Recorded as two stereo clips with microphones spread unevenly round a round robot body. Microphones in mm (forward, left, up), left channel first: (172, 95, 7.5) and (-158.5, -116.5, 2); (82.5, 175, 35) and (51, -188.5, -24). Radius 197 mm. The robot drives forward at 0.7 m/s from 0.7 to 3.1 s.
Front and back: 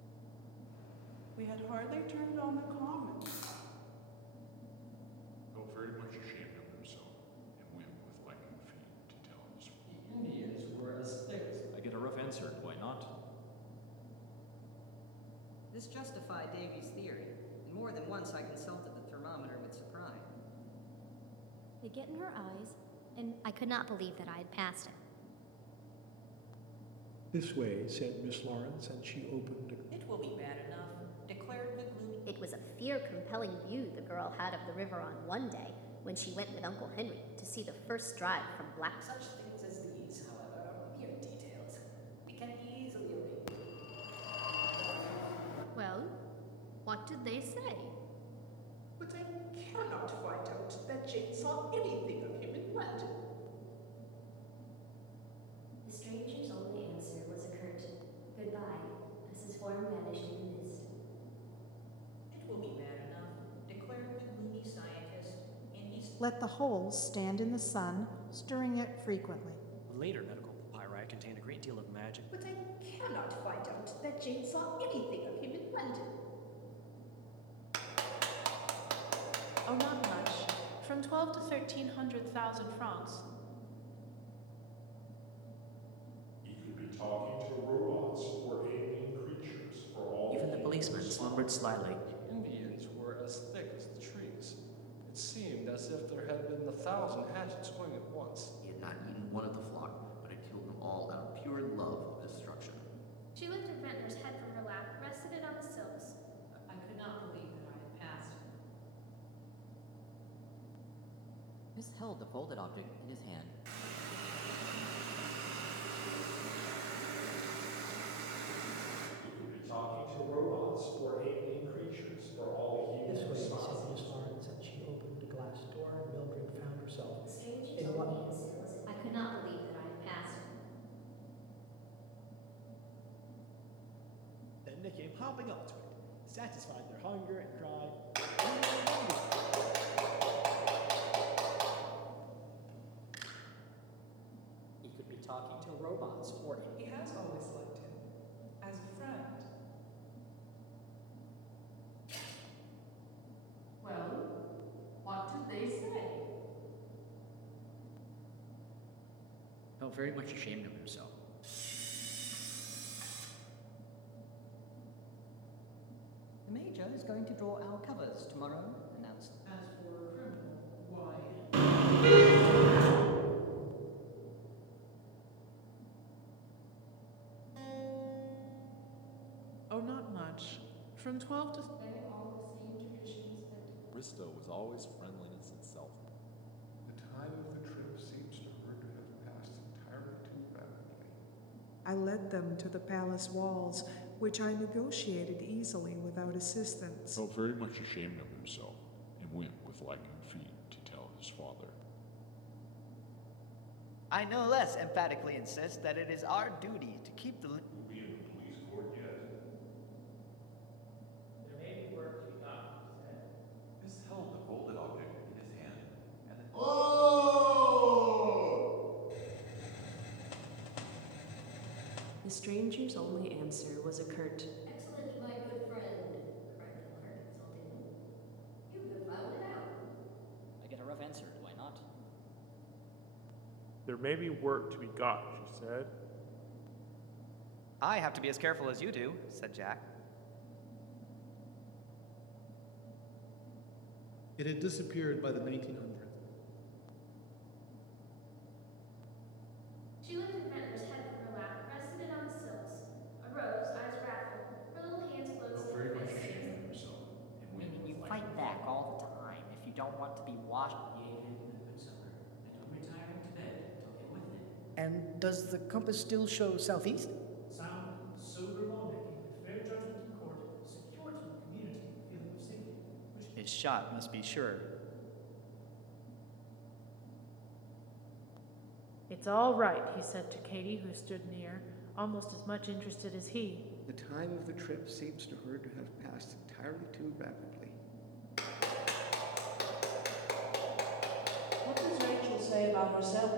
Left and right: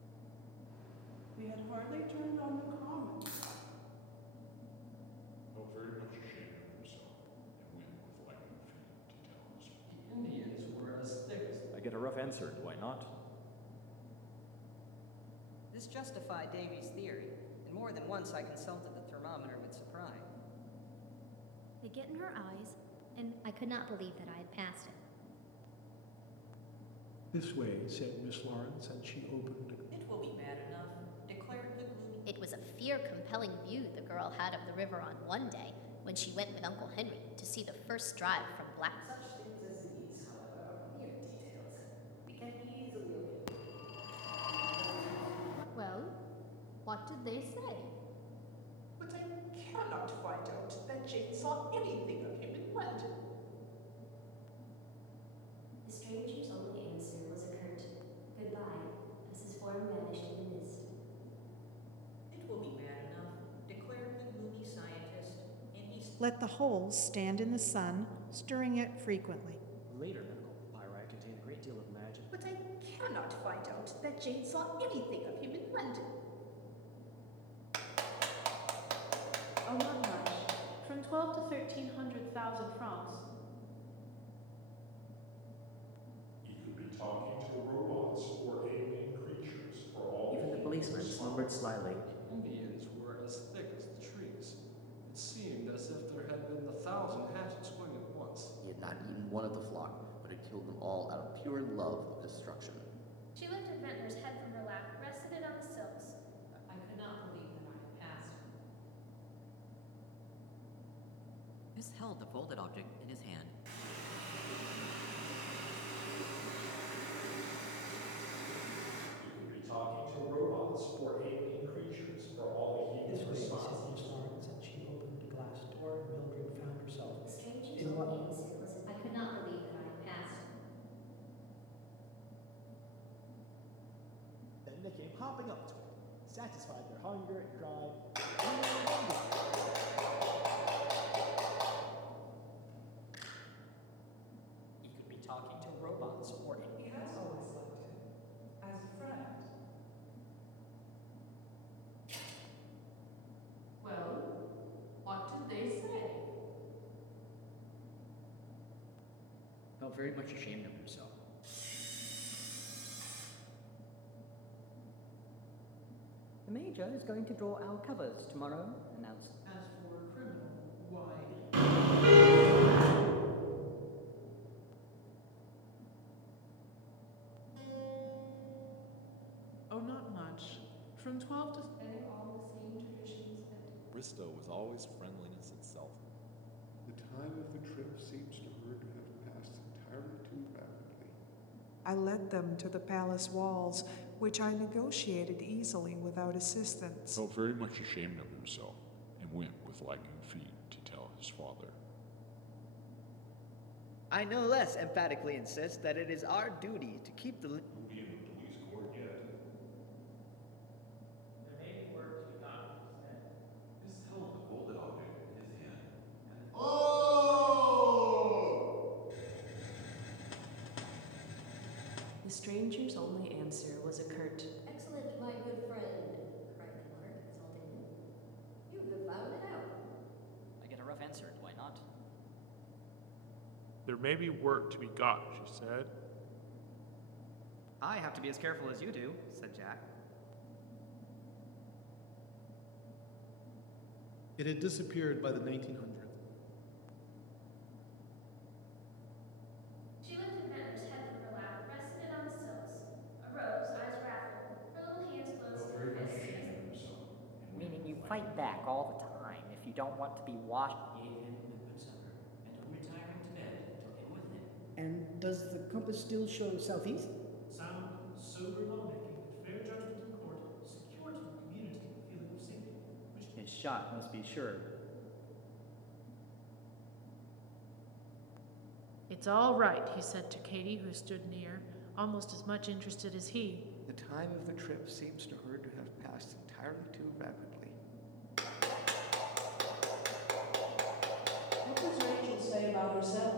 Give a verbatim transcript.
We had hardly turned on the common. Felt very much ashamed of himself and went with lagging feet to tell us. The Indians were as thick as... I get a rough answer, do I not? This justified Davy's theory, and more than once I consulted the thermometer with surprise. They get in her eyes, and I could not believe that I had passed it. This way, said Miss Lawrence, and she opened a... It will be bad enough, declared the gloomy... It was a fear-compelling view the girl had of the river on one day, when she went with Uncle Henry to see the first drive from Black... Such things as these, however, are mere details. We can easily read. Well, what did they say? But I cannot find out that Jane saw anything of him in London. The stranger's only answer was a curt goodbye, as his form vanished in the mist. It will be bad enough, declared the gloomy scientist, and he... Let the whole stand in the sun, stirring it frequently. Later medical papyri contain a great deal of magic. But I cannot find out that Jane saw anything of him in London. A rum rush, from twelve to thirteen hundred thousand francs. He could be talking to robots or alien creatures for all. Even the policeman slumbered slyly. The Indians were as thick as the trees. It seemed as if there had been a thousand hatchets swung at once. He had not eaten one of the flock, but had killed them all out of pure love of destruction. She lifted Ventnor's head from her lap, rested it on the silks. I could not believe that I had passed. Miss held the folded object in his hand. You could be talking to robots or alien creatures for all he was responsible. This Lawrence, and she opened a glass door. Mildred found herself in what? I could not believe that I had passed. Then they came hopping up to it, satisfied their hunger, and cried, He could be talking to robots or... He has always loved him, as a friend. Well, what did they say? Felt very much ashamed of himself. The Major is going to draw our covers tomorrow, announced. As for a criminal, why... Oh, not much. From twelve to... They were all the same traditions that... Bristow was always friendliness itself. The time of the trip seems to her to have passed entirely too rapidly. I led them to the palace walls, which I negotiated easily without assistance. Felt very much ashamed of himself, and went with lagging feet to tell his father. I no less emphatically insist that it is our duty to keep the... We'll be in the police court yet. There may be work to be done, he said. Miss held the folded object in his hand, and... Oh! The stranger's only answer was a curt... Excellent, my good friend, cried the monarch exultingly. You have found it out. I get a rough answer, do I not? There may be work to be got, she said. I have to be as careful as you do, said Jack. It had disappeared by the nineteen hundreds. She lifted Ventnor's head from her lap, rested it on the silks. Arose, eyes wrathful, her little hands closed to her fists. Meaning you fight back all the time if you don't want to be washed. Gave him a good supper, and on retiring to bed, took him with him. And does the compass still show southeast? Sound, sober lawmaking, and fair judgment in court secure to the community a feeling of safety. Which its shot must be sure. It's all right, he said to Katie, who stood near, almost as much interested as he. The time of the trip seems to her to have passed entirely too rapidly. What does Rachel say about herself?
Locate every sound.
1.4 s a woman speaking: 165° right, 1.5 m; by 3.1 s 170° right, 2.5 m
3.2 s a pop: 15° right, 4.5 m
5.5 s a man speaking: 160° left, 2.5 m
9.9 s a man speaking: 75° right, 6 m
11.7 s a man speaking: 5° right, 0.8 m
15.7 s a man speaking: 80° left, 1.2 m
21.8 s a woman speaking: 75° right, 0.8 m
23.4 s a woman speaking: 135° right, 0.5 m
27.3 s a man speaking: 145° left, 0.9 m
29.9 s a man speaking: 125° right, 2.5 m
32.3 s a woman speaking: 115° left, 0.9 m
39.0 s a man speaking: straight behind, 3 m
43.5 s a phone ringing: 55° left, 1.0 m
45.8 s a woman speaking: 170° left, 0.8 m
49.0 s a woman speaking: 80° right, 3 m
55.8 s a woman speaking: 60° right, 6.5 m
62.3 s a man speaking: 25° left, 4.5 m
66.2 s a woman speaking: 45° right, 0.6 m
69.9 s a man speaking: 165° right, 0.7 m
72.3 s a woman speaking: 35° right, 2 m
77.7 s a clap: 90° right, 1.6 m
79.7 s a woman speaking: straight behind, 1.8 m
86.4 s a man speaking: 115° right, 5.5 m
90.3 s a man speaking: 175° left, 1.0 m
92.1 s a man speaking: 135° right, 2 m
98.6 s a man speaking: 15° right, 1.6 m
103.4 s a woman speaking: 95° right, 2.5 m
106.7 s a woman speaking: 120° right, 6 m
111.8 s a man speaking: 105° left, 0.7 m
113.7 s a running tap: 135° right, 3.5 m
119.2 s a man speaking: 35° right, 5 m
123.1 s a man speaking: 135° left, 3 m
127.2 s a woman speaking: 50° right, 5 m
128.9 s a woman speaking: 155° left, 2 m
134.7 s a man speaking: 130° right, 0.9 m
138.2 s a clap: 175° right, 5 m
144.8 s a man speaking: 130° left, 2.0 m
146.8 s a woman speaking: straight behind, 4.5 m
152.1 s scissors: 25° right, 7 m
153.8 s a woman speaking: 50° right, 6 m
159.8 s a man speaking: 155° left, 0.9 m
161.4 s a camera shutter: 140° right, 4.5 m
166.5 s a man speaking: 5° right, 0.9 m
169.4 s a woman speaking: 35° right, 7 m
171.5 s a car horn: 115° right, 5.5 m
177.6 s a guitar: 150° right, 5.5 m
179.7 s a woman speaking: 150° left, 1.0 m
181.8 s a woman speaking: 70° right, 5 m
183.9 s a man speaking: 40° right, 0.8 m
186.9 s a man speaking: 15° left, 2 m
191.8 s a woman speaking: 70° left, 0.6 m
197.2 s a man speaking: 40° right, 0.5 m
204.1 s a man speaking: 15° left, 0.6 m
207.7 s a man speaking: 25° right, 5.5 m
211.4 s a man speaking: 75° right, 5 m
213.8 s a man speaking: 150° right, 2 m
216.5 s a shout: 70° right, 7 m
219.1 s a hiss: 25° left, 1.2 m
222.2 s a woman speaking: 100° right, 1.2 m
224.7 s a woman speaking: 15° right, 5.5 m
230.6 s a man speaking: 70° right, 1.2 m
233.9 s a man speaking: 65° right, 0.6 m
237.8 s a man speaking: 140° right, 0.7 m
244.4 s a man speaking: 45° left, 0.8 m
250.0 s a woman speaking: 95° right, 7 m
255.5 s a man speaking: 160° left, 2.5 m
257.6 s a man speaking: 15° right, 1.3 m
260.8 s a man speaking: 25° right, 5.5 m
264.8 s a man speaking: 165° right, 1.0 m
267.5 s a man speaking: 50° right, 6 m
273.4 s a man speaking: 175° left, 0.9 m
279.1 s a woman speaking: 55° right, 0.9 m
283.9 s a man speaking: 80° right, 1.1 m
288.4 s a clap: 35° right, 1.8 m
291.6 s a woman speaking: 165° left, 2.5 m